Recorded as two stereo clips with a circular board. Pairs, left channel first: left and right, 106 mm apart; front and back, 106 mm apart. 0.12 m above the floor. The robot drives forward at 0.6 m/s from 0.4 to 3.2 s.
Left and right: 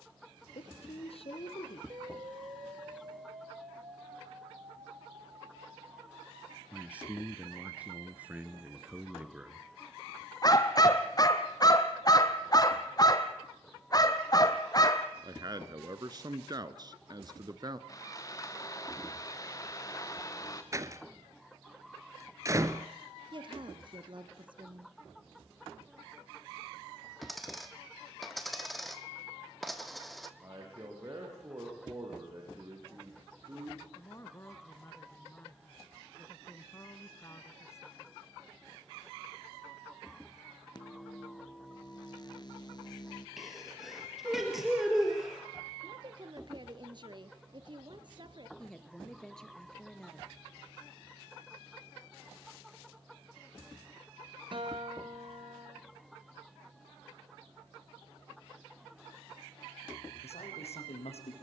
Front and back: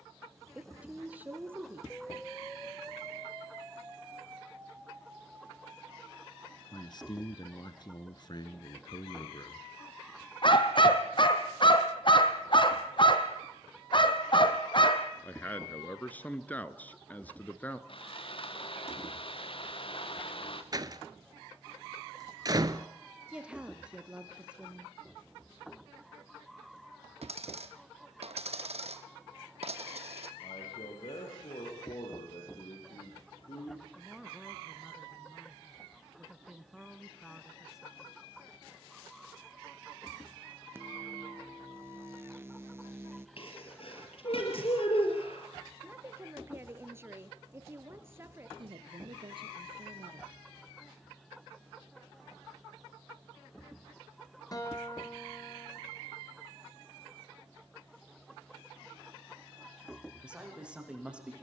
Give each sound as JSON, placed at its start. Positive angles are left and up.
{"t": 0.6, "sound": "a woman speaking", "azimuth_deg": 100, "distance_m": 3.5}
{"t": 1.9, "sound": "an explosion", "azimuth_deg": -75, "distance_m": 1.6}
{"t": 6.7, "sound": "a man speaking", "azimuth_deg": -20, "distance_m": 1.6}
{"t": 10.4, "sound": "a dog barking", "azimuth_deg": 40, "distance_m": 2.0}
{"t": 15.2, "sound": "a man speaking", "azimuth_deg": -65, "distance_m": 1.4}
{"t": 17.9, "sound": "sawing", "azimuth_deg": 35, "distance_m": 2.0}
{"t": 20.7, "sound": "a door slam", "azimuth_deg": -140, "distance_m": 1.1}
{"t": 23.3, "sound": "a woman speaking", "azimuth_deg": -100, "distance_m": 2.0}
{"t": 27.2, "sound": "a dropped coin", "azimuth_deg": 180, "distance_m": 1.9}
{"t": 30.4, "sound": "a man speaking", "azimuth_deg": -30, "distance_m": 7.0}
{"t": 34.0, "sound": "a man speaking", "azimuth_deg": 95, "distance_m": 1.6}
{"t": 40.8, "sound": "a microwave", "azimuth_deg": 120, "distance_m": 1.4}
{"t": 43.4, "sound": "a sneeze", "azimuth_deg": 0, "distance_m": 3.5}
{"t": 45.8, "sound": "a woman speaking", "azimuth_deg": -120, "distance_m": 1.9}
{"t": 48.6, "sound": "a woman speaking", "azimuth_deg": 175, "distance_m": 2.0}
{"t": 54.5, "sound": "a guitar", "azimuth_deg": -50, "distance_m": 5.0}
{"t": 60.2, "sound": "a man speaking", "azimuth_deg": 100, "distance_m": 7.5}